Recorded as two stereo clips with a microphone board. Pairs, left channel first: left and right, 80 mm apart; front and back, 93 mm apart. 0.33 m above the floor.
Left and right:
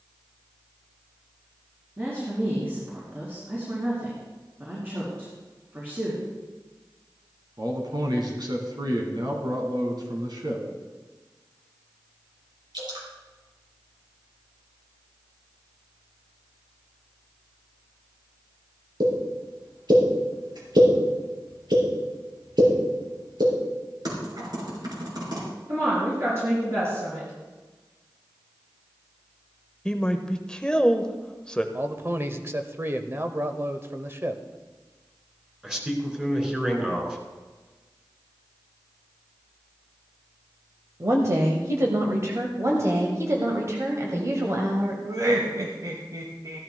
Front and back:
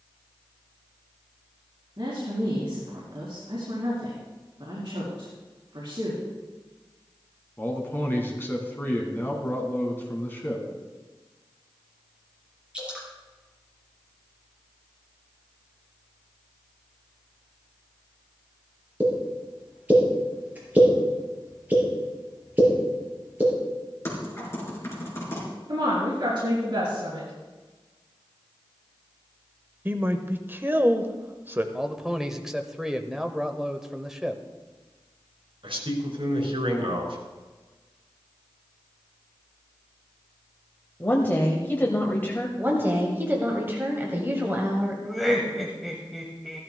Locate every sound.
2.0 s a woman speaking: 150° right, 4 m
7.6 s a man speaking: 65° right, 2.5 m
12.7 s dripping: 105° right, 3.5 m
19.0 s a pop: 110° right, 5 m
24.1 s typing on a keyboard: 60° right, 4.5 m
25.7 s a woman speaking: 145° right, 4.5 m
29.9 s a man speaking: 155° left, 0.9 m
31.7 s a man speaking: 100° right, 0.9 m
35.6 s a man speaking: 170° right, 3 m
41.0 s a woman speaking: 60° right, 1.2 m
42.6 s a woman speaking: 120° right, 1.9 m
45.0 s laughter: 90° right, 1.3 m